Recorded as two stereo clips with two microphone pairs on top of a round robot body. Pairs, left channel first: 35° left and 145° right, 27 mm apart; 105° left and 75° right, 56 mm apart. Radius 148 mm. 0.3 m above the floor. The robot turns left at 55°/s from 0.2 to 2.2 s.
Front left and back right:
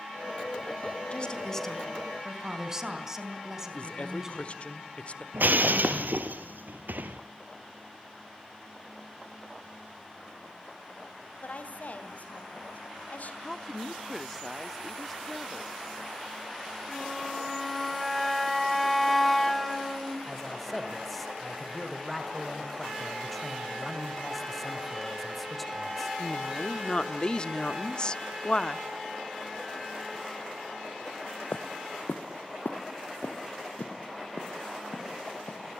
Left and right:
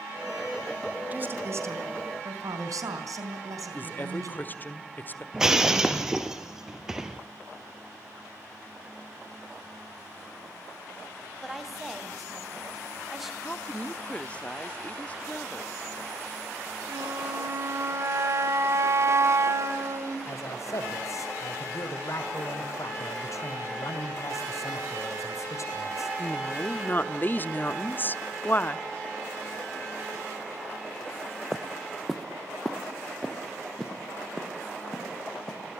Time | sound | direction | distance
1.1 | a woman speaking | 10° right | 4 m
3.7 | a man speaking | 60° left | 2.0 m
5.3 | breaking glass | 155° right | 1.4 m
11.4 | a woman speaking | 15° left | 3.5 m
13.4 | a woman speaking | 130° left | 0.8 m
16.9 | a flute | 50° right | 2.5 m
20.3 | a man speaking | 125° left | 2 m
26.2 | a woman speaking | 75° left | 1.0 m
31.5 | footsteps | 15° left | 1.4 m